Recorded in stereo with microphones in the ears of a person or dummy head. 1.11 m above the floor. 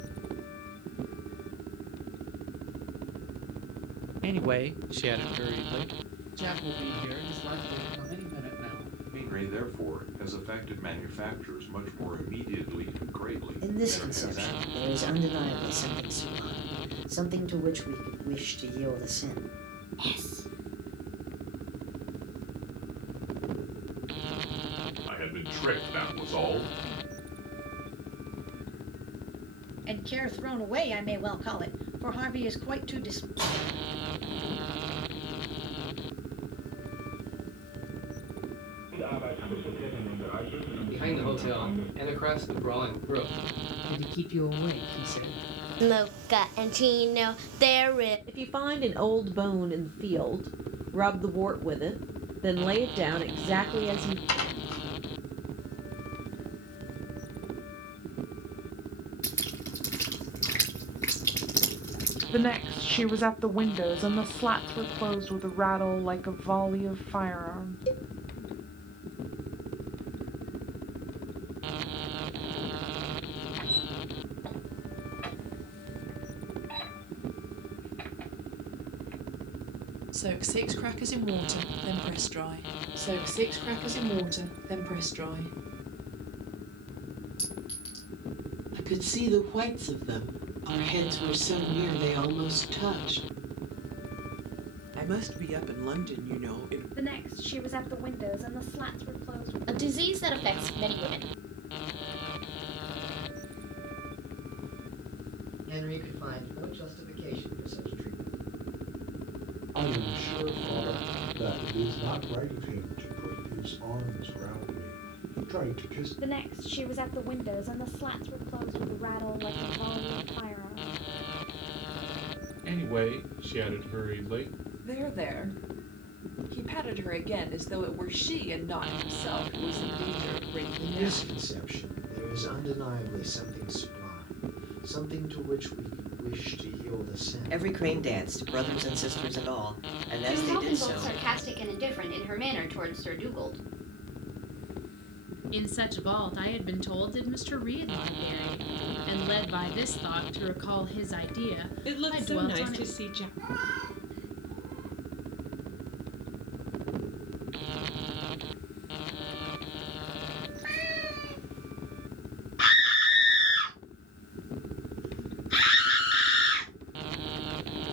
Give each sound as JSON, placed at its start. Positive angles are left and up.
{"t": 4.2, "sound": "a man speaking", "side_deg": -35, "distance_m": 0.6}
{"t": 9.1, "sound": "a man speaking", "side_deg": -10, "distance_m": 3.0}
{"t": 13.6, "sound": "a man speaking", "side_deg": -45, "distance_m": 1.6}
{"t": 20.0, "sound": "whispering", "side_deg": -25, "distance_m": 2.0}
{"t": 25.1, "sound": "a man speaking", "side_deg": 0, "distance_m": 3.0}
{"t": 29.9, "sound": "a woman speaking", "side_deg": 0, "distance_m": 2.0}
{"t": 33.4, "sound": "a gunshot", "side_deg": 15, "distance_m": 4.0}
{"t": 38.9, "sound": "a man speaking", "side_deg": 5, "distance_m": 5.5}
{"t": 40.9, "sound": "a man speaking", "side_deg": 25, "distance_m": 3.5}
{"t": 43.9, "sound": "a man speaking", "side_deg": 70, "distance_m": 0.7}
{"t": 45.8, "sound": "singing", "side_deg": -80, "distance_m": 0.5}
{"t": 48.3, "sound": "a woman speaking", "side_deg": -15, "distance_m": 0.5}
{"t": 54.3, "sound": "dishes clattering", "side_deg": 80, "distance_m": 1.6}
{"t": 59.2, "sound": "dripping", "side_deg": 10, "distance_m": 4.0}
{"t": 62.3, "sound": "a woman speaking", "side_deg": 0, "distance_m": 0.9}
{"t": 67.9, "sound": "a cowbell", "side_deg": 25, "distance_m": 0.7}
{"t": 73.6, "sound": "a squeak", "side_deg": 5, "distance_m": 0.9}
{"t": 80.1, "sound": "a woman speaking", "side_deg": -70, "distance_m": 1.4}
{"t": 83.0, "sound": "a woman speaking", "side_deg": -15, "distance_m": 3.0}
{"t": 87.4, "sound": "a clink", "side_deg": 20, "distance_m": 1.9}
{"t": 88.7, "sound": "a woman speaking", "side_deg": -35, "distance_m": 2.5}
{"t": 95.0, "sound": "a woman speaking", "side_deg": -60, "distance_m": 1.2}
{"t": 97.0, "sound": "a woman speaking", "side_deg": 5, "distance_m": 2.5}
{"t": 99.7, "sound": "a woman speaking", "side_deg": -25, "distance_m": 2.5}
{"t": 105.7, "sound": "a man speaking", "side_deg": -5, "distance_m": 5.0}
{"t": 109.7, "sound": "a man speaking", "side_deg": -25, "distance_m": 2.0}
{"t": 116.2, "sound": "a woman speaking", "side_deg": 25, "distance_m": 0.9}
{"t": 122.7, "sound": "a man speaking", "side_deg": -15, "distance_m": 3.0}
{"t": 124.8, "sound": "a woman speaking", "side_deg": 5, "distance_m": 2.0}
{"t": 130.8, "sound": "a man speaking", "side_deg": 0, "distance_m": 4.0}
{"t": 137.5, "sound": "a man speaking", "side_deg": -10, "distance_m": 3.0}
{"t": 140.2, "sound": "a woman speaking", "side_deg": -5, "distance_m": 3.0}
{"t": 145.5, "sound": "a woman speaking", "side_deg": 60, "distance_m": 1.1}
{"t": 151.8, "sound": "a woman speaking", "side_deg": 25, "distance_m": 1.5}
{"t": 153.4, "sound": "a cat meowing", "side_deg": -60, "distance_m": 1.8}
{"t": 160.3, "sound": "a cat meowing", "side_deg": -5, "distance_m": 5.0}
{"t": 162.6, "sound": "a scream", "side_deg": 50, "distance_m": 1.9}